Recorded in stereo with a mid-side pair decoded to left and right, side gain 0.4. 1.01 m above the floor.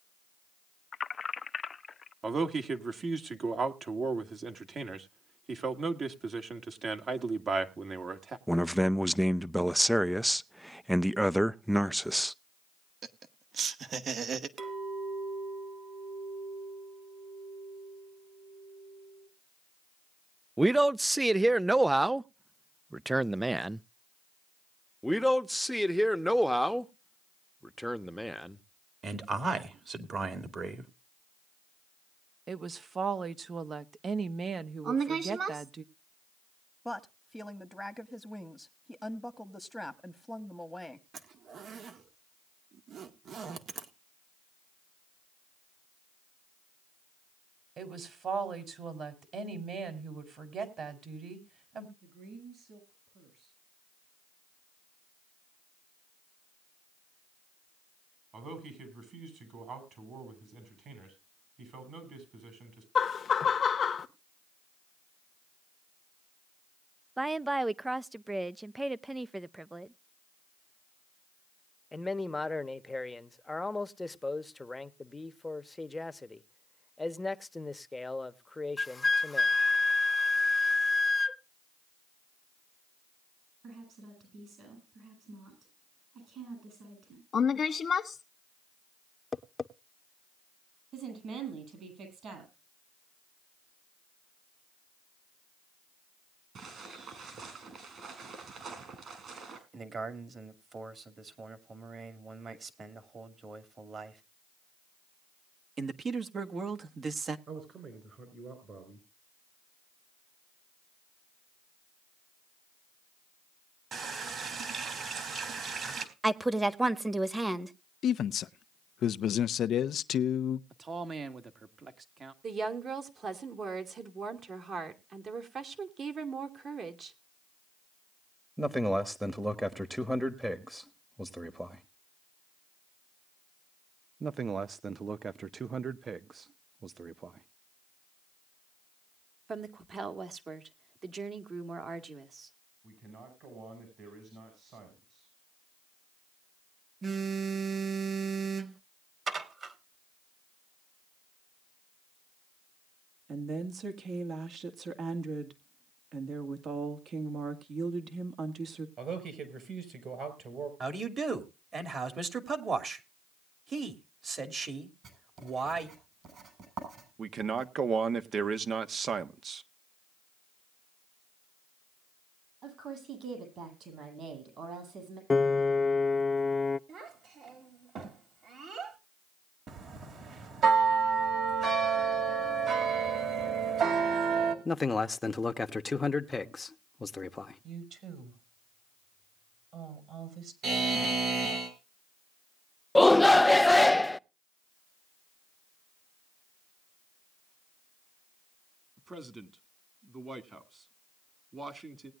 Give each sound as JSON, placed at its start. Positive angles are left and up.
{"t": 0.9, "sound": "keys jangling", "azimuth_deg": 45, "distance_m": 0.6}
{"t": 2.2, "sound": "a man speaking", "azimuth_deg": -50, "distance_m": 1.9}
{"t": 8.5, "sound": "a man speaking", "azimuth_deg": -5, "distance_m": 0.7}
{"t": 13.0, "sound": "laughter", "azimuth_deg": -60, "distance_m": 1.6}
{"t": 14.6, "sound": "a clink", "azimuth_deg": -45, "distance_m": 2.5}
{"t": 20.6, "sound": "a man speaking", "azimuth_deg": -15, "distance_m": 0.5}
{"t": 25.0, "sound": "a man speaking", "azimuth_deg": 0, "distance_m": 1.1}
{"t": 29.0, "sound": "a man speaking", "azimuth_deg": -50, "distance_m": 2.5}
{"t": 32.5, "sound": "a woman speaking", "azimuth_deg": -45, "distance_m": 1.1}
{"t": 34.8, "sound": "a woman speaking", "azimuth_deg": -65, "distance_m": 1.9}
{"t": 36.9, "sound": "a woman speaking", "azimuth_deg": 5, "distance_m": 1.3}
{"t": 41.1, "sound": "a zipper", "azimuth_deg": -65, "distance_m": 1.7}
{"t": 47.8, "sound": "a woman speaking", "azimuth_deg": -55, "distance_m": 3.5}
{"t": 52.0, "sound": "a woman speaking", "azimuth_deg": -65, "distance_m": 9.0}
{"t": 58.3, "sound": "a man speaking", "azimuth_deg": -65, "distance_m": 7.5}
{"t": 63.0, "sound": "laughter", "azimuth_deg": 50, "distance_m": 1.3}
{"t": 67.2, "sound": "a woman speaking", "azimuth_deg": -15, "distance_m": 0.7}
{"t": 71.9, "sound": "a man speaking", "azimuth_deg": 20, "distance_m": 1.1}
{"t": 78.8, "sound": "a flute", "azimuth_deg": 25, "distance_m": 0.9}
{"t": 83.6, "sound": "a woman speaking", "azimuth_deg": -65, "distance_m": 9.0}
{"t": 87.3, "sound": "a woman speaking", "azimuth_deg": 55, "distance_m": 1.0}
{"t": 89.3, "sound": "tapping", "azimuth_deg": 25, "distance_m": 1.1}
{"t": 90.9, "sound": "a woman speaking", "azimuth_deg": -65, "distance_m": 9.0}
{"t": 96.5, "sound": "footsteps", "azimuth_deg": -60, "distance_m": 5.0}
{"t": 99.7, "sound": "a man speaking", "azimuth_deg": -45, "distance_m": 2.5}
{"t": 105.8, "sound": "a man speaking", "azimuth_deg": -50, "distance_m": 1.5}
{"t": 107.5, "sound": "a man speaking", "azimuth_deg": -55, "distance_m": 4.5}
{"t": 113.9, "sound": "a running tap", "azimuth_deg": -55, "distance_m": 3.5}
{"t": 116.2, "sound": "a woman speaking", "azimuth_deg": -20, "distance_m": 1.5}
{"t": 118.0, "sound": "a man speaking", "azimuth_deg": 70, "distance_m": 0.7}
{"t": 120.7, "sound": "a man speaking", "azimuth_deg": -45, "distance_m": 1.8}
{"t": 122.4, "sound": "a woman speaking", "azimuth_deg": -55, "distance_m": 2.5}
{"t": 128.6, "sound": "a man speaking", "azimuth_deg": -10, "distance_m": 1.3}
{"t": 134.2, "sound": "a man speaking", "azimuth_deg": -50, "distance_m": 0.6}
{"t": 139.5, "sound": "a woman speaking", "azimuth_deg": -50, "distance_m": 1.9}
{"t": 142.8, "sound": "a man speaking", "azimuth_deg": -65, "distance_m": 5.5}
{"t": 147.0, "sound": "a phone buzzing", "azimuth_deg": -40, "distance_m": 0.7}
{"t": 149.3, "sound": "dishes clattering", "azimuth_deg": -50, "distance_m": 2.5}
{"t": 153.3, "sound": "a woman speaking", "azimuth_deg": -65, "distance_m": 2.0}
{"t": 159.0, "sound": "a man speaking", "azimuth_deg": -60, "distance_m": 5.5}
{"t": 160.8, "sound": "a man speaking", "azimuth_deg": -50, "distance_m": 2.5}
{"t": 165.0, "sound": "writing", "azimuth_deg": -65, "distance_m": 6.0}
{"t": 167.2, "sound": "a man speaking", "azimuth_deg": -60, "distance_m": 1.2}
{"t": 172.6, "sound": "a woman speaking", "azimuth_deg": -65, "distance_m": 9.5}
{"t": 175.3, "sound": "a piano", "azimuth_deg": 25, "distance_m": 0.5}
{"t": 176.9, "sound": "a child speaking", "azimuth_deg": -70, "distance_m": 3.5}
{"t": 179.7, "sound": "a bell", "azimuth_deg": -70, "distance_m": 3.0}
{"t": 184.7, "sound": "a man speaking", "azimuth_deg": 25, "distance_m": 1.1}
{"t": 187.6, "sound": "a woman speaking", "azimuth_deg": -65, "distance_m": 5.5}
{"t": 190.6, "sound": "a buzzer", "azimuth_deg": -60, "distance_m": 6.0}
{"t": 192.9, "sound": "a shout", "azimuth_deg": 10, "distance_m": 0.6}
{"t": 199.0, "sound": "a man speaking", "azimuth_deg": -35, "distance_m": 2.0}